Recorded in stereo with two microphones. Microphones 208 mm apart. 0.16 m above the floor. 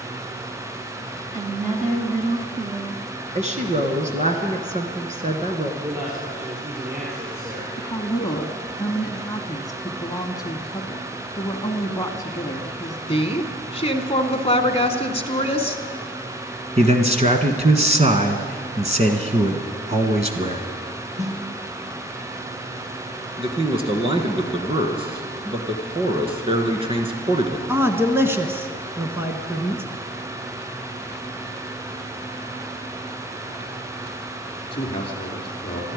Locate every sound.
1.3 s a woman speaking: 40° right (ahead or behind), 1.9 m
3.4 s a woman speaking: 35° right (ahead or behind), 1.9 m
5.8 s a man speaking: 50° right (ahead or behind), 3.5 m
7.8 s a woman speaking: 20° left (ahead or behind), 1.0 m
13.1 s a woman speaking: 30° left (ahead or behind), 1.1 m
16.8 s a man speaking: 35° right (ahead or behind), 1.4 m
21.2 s a snare drum: 35° right (ahead or behind), 2.5 m
23.4 s a man speaking: 25° right (ahead or behind), 2.0 m
27.7 s a man speaking: 10° right (ahead or behind), 1.4 m
34.6 s a man speaking: 25° left (ahead or behind), 3 m